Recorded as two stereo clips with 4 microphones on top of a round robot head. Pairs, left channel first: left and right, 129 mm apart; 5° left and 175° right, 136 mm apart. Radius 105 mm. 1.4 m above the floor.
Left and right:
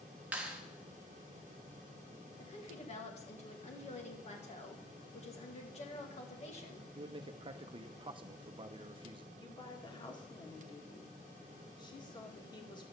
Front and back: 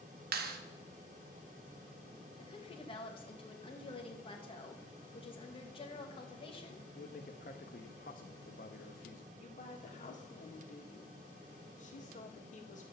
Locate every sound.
0.3 s a clap: 170° right, 1.1 m
2.4 s a woman speaking: 55° left, 2.5 m
7.0 s a man speaking: 40° right, 0.8 m
9.4 s a woman speaking: 35° left, 2.5 m